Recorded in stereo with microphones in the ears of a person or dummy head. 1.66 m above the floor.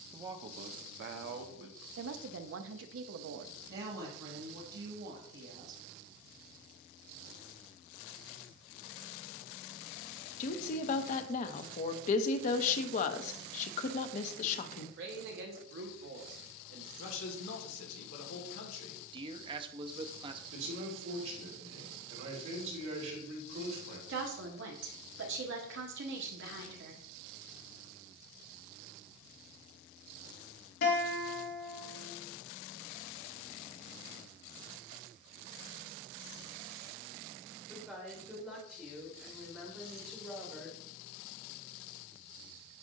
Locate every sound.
0.1 s a man speaking: 10° right (ahead or behind), 0.7 m; by 1.9 s 70° right (ahead or behind), 1.1 m
2.0 s a woman speaking: 80° right, 0.7 m
3.7 s a woman speaking: 65° right (ahead or behind), 1.5 m
10.4 s a woman speaking: 35° left (ahead or behind), 0.8 m
15.0 s a man speaking: 65° right (ahead or behind), 1.4 m
17.0 s a man speaking: 80° left, 1.9 m
19.1 s a man speaking: 35° right (ahead or behind), 0.7 m
20.5 s a man speaking: 75° right (ahead or behind), 4 m
24.1 s a woman speaking: 65° right (ahead or behind), 1.4 m
30.8 s a guitar: 70° left (ahead or behind), 3 m
37.7 s a woman speaking: 5° left (ahead or behind), 2.5 m